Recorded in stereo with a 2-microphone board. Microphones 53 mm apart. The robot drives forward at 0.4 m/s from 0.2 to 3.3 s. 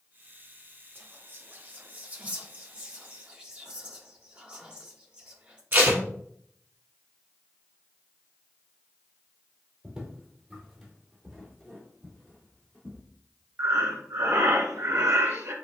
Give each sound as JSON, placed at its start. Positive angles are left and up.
{"t": 0.9, "sound": "whispering", "side_deg": -40, "distance_m": 0.7}
{"t": 5.7, "sound": "tape being pulled", "side_deg": -40, "distance_m": 1.4}
{"t": 9.8, "sound": "footsteps", "side_deg": -15, "distance_m": 1.5}
{"t": 13.6, "sound": "breathing", "side_deg": -55, "distance_m": 0.8}